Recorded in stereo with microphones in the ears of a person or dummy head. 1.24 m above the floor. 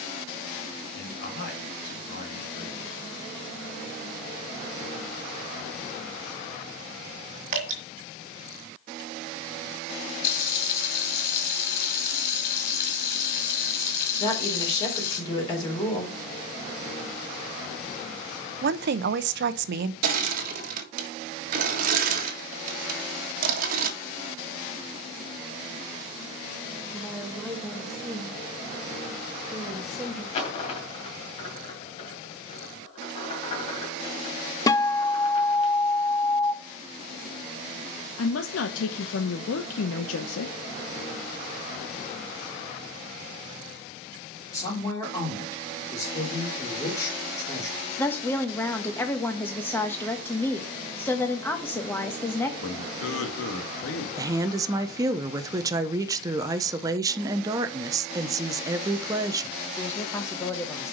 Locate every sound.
0.9 s a man speaking: 60° left (ahead or behind), 1.9 m
7.5 s dripping: 45° right (ahead or behind), 2 m
10.2 s frying: 50° left (ahead or behind), 4 m
14.2 s a woman speaking: 25° left (ahead or behind), 3.5 m
18.6 s a woman speaking: 60° right (ahead or behind), 0.7 m
20.0 s crushing: 50° right (ahead or behind), 1.7 m
26.9 s a woman speaking: 5° left (ahead or behind), 1.6 m
30.3 s a dropped coin: 45° left (ahead or behind), 2 m
34.7 s a guitar: 25° left (ahead or behind), 0.7 m
38.2 s a woman speaking: 80° left, 0.9 m
44.5 s a woman speaking: 15° left (ahead or behind), 3.5 m
48.0 s a woman speaking: 15° left (ahead or behind), 1.3 m
52.6 s a man speaking: 80° left, 1.7 m
54.2 s a woman speaking: 25° right (ahead or behind), 0.8 m
59.8 s a man speaking: 20° left (ahead or behind), 1.0 m